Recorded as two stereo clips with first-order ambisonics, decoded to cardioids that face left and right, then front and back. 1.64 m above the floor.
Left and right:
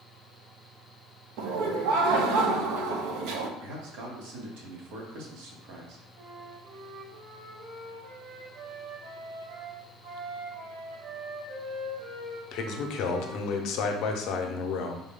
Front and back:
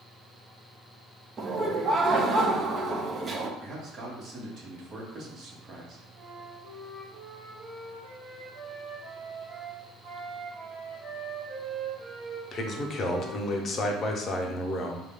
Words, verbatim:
Perhaps God will send it to me for a Christmas surprise. Pigs were killed and laid side by side in a row.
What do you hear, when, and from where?
1.4 s laughter: 110° right, 0.6 m
3.6 s a man speaking: 115° right, 1.1 m
6.2 s a flute: 110° right, 2.0 m
12.5 s a man speaking: 60° left, 0.5 m